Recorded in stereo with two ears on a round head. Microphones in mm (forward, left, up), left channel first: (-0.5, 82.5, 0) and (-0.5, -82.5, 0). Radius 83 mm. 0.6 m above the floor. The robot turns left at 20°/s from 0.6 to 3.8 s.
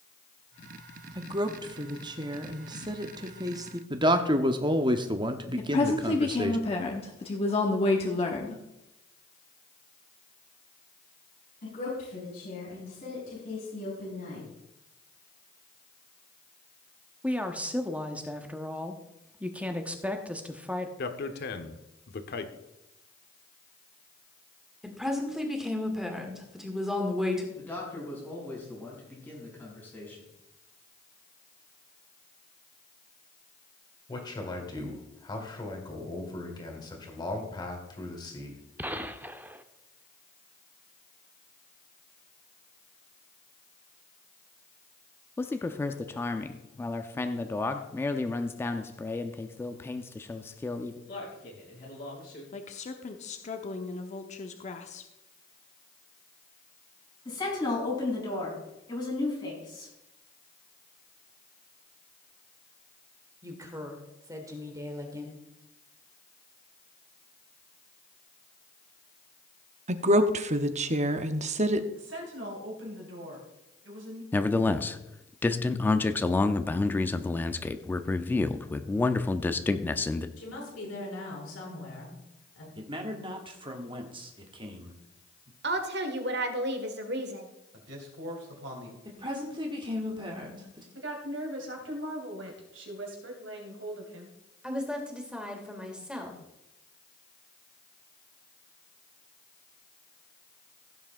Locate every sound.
1.1 s a woman speaking: 20° right (ahead or behind), 0.8 m
3.9 s a man speaking: 25° right (ahead or behind), 0.7 m
5.6 s a woman speaking: 35° left (ahead or behind), 1.1 m
11.6 s a woman speaking: 50° left (ahead or behind), 5.5 m
17.2 s a woman speaking: 5° right (ahead or behind), 0.9 m
21.0 s a man speaking: 60° left (ahead or behind), 1.2 m
24.8 s a woman speaking: centre (ahead or behind), 2.0 m
27.6 s a man speaking: 10° left (ahead or behind), 4.5 m
34.1 s a man speaking: 25° left (ahead or behind), 2.5 m
38.8 s a gunshot: 10° right (ahead or behind), 0.6 m
45.4 s a man speaking: 15° left (ahead or behind), 0.6 m
51.1 s a man speaking: 55° left (ahead or behind), 7 m
52.5 s a woman speaking: 40° left (ahead or behind), 1.0 m
57.2 s a woman speaking: 25° left (ahead or behind), 5 m
63.4 s a woman speaking: 20° right (ahead or behind), 1.7 m
69.9 s a woman speaking: 40° right (ahead or behind), 0.7 m
71.9 s a woman speaking: 70° right (ahead or behind), 4 m
74.3 s a man speaking: 10° left (ahead or behind), 0.6 m
80.4 s a woman speaking: 85° left, 6 m
82.8 s a man speaking: 25° right (ahead or behind), 1.5 m
85.6 s a woman speaking: 60° right (ahead or behind), 1.7 m
87.7 s a man speaking: 70° right (ahead or behind), 3.5 m
89.0 s a woman speaking: 25° right (ahead or behind), 1.8 m
91.0 s a woman speaking: 70° right (ahead or behind), 3 m
94.6 s a woman speaking: 5° right (ahead or behind), 2 m